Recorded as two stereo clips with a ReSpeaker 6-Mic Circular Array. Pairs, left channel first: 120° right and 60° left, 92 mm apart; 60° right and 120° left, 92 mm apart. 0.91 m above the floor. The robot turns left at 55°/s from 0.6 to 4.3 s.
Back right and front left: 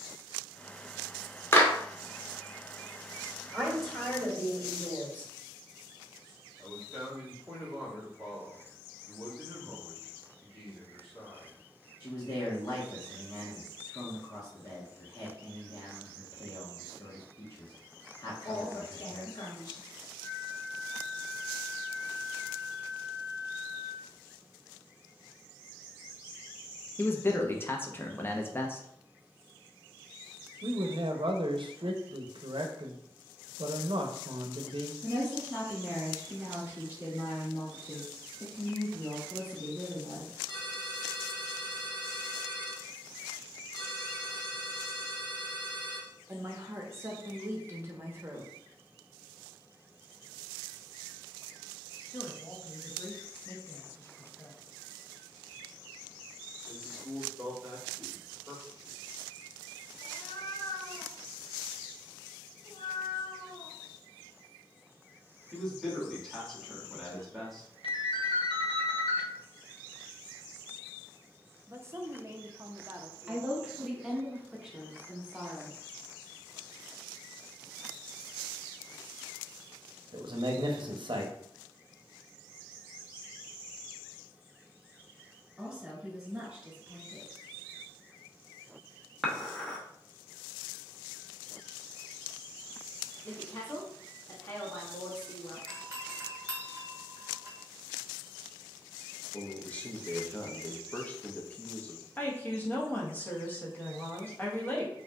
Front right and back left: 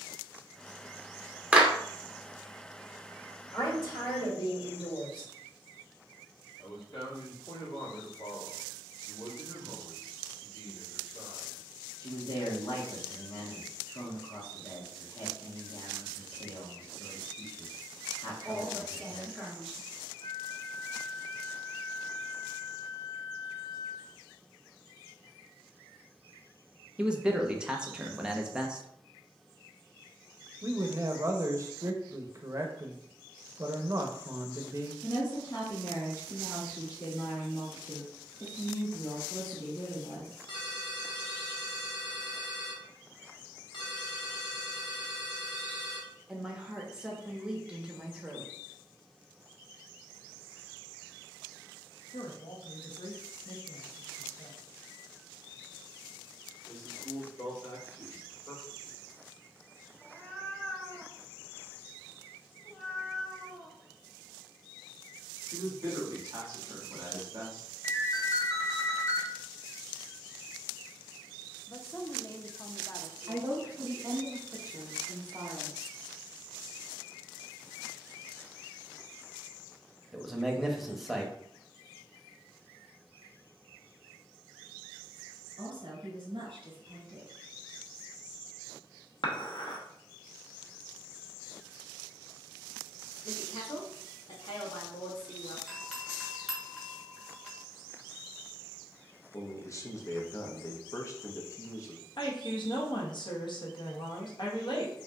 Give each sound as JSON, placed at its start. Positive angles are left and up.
{"t": 1.5, "sound": "a clap", "azimuth_deg": -170, "distance_m": 0.7}
{"t": 3.5, "sound": "a woman speaking", "azimuth_deg": -10, "distance_m": 2.0}
{"t": 6.6, "sound": "a man speaking", "azimuth_deg": -30, "distance_m": 2.0}
{"t": 12.0, "sound": "a man speaking", "azimuth_deg": -75, "distance_m": 1.2}
{"t": 18.2, "sound": "a woman speaking", "azimuth_deg": -150, "distance_m": 1.7}
{"t": 20.2, "sound": "a flute", "azimuth_deg": 5, "distance_m": 0.9}
{"t": 27.0, "sound": "a man speaking", "azimuth_deg": -165, "distance_m": 0.6}
{"t": 30.6, "sound": "a man speaking", "azimuth_deg": 70, "distance_m": 0.6}
{"t": 35.0, "sound": "a woman speaking", "azimuth_deg": 0, "distance_m": 2.0}
{"t": 40.5, "sound": "a ringtone", "azimuth_deg": -85, "distance_m": 1.3}
{"t": 46.3, "sound": "a woman speaking", "azimuth_deg": 50, "distance_m": 0.8}
{"t": 52.1, "sound": "a man speaking", "azimuth_deg": -60, "distance_m": 0.9}
{"t": 56.6, "sound": "a man speaking", "azimuth_deg": -25, "distance_m": 2.5}
{"t": 60.0, "sound": "a cat meowing", "azimuth_deg": -150, "distance_m": 0.7}
{"t": 65.5, "sound": "a man speaking", "azimuth_deg": 150, "distance_m": 1.3}
{"t": 67.8, "sound": "a ringtone", "azimuth_deg": -110, "distance_m": 0.9}
{"t": 71.7, "sound": "a woman speaking", "azimuth_deg": 0, "distance_m": 0.6}
{"t": 73.3, "sound": "a woman speaking", "azimuth_deg": 135, "distance_m": 0.8}
{"t": 80.1, "sound": "a man speaking", "azimuth_deg": 30, "distance_m": 0.8}
{"t": 85.6, "sound": "a woman speaking", "azimuth_deg": 140, "distance_m": 2.0}
{"t": 89.2, "sound": "dishes clattering", "azimuth_deg": -35, "distance_m": 0.9}
{"t": 93.2, "sound": "a woman speaking", "azimuth_deg": -55, "distance_m": 1.6}
{"t": 95.7, "sound": "a doorbell", "azimuth_deg": 25, "distance_m": 1.3}
{"t": 99.3, "sound": "a man speaking", "azimuth_deg": -60, "distance_m": 0.7}
{"t": 102.2, "sound": "a woman speaking", "azimuth_deg": -55, "distance_m": 1.1}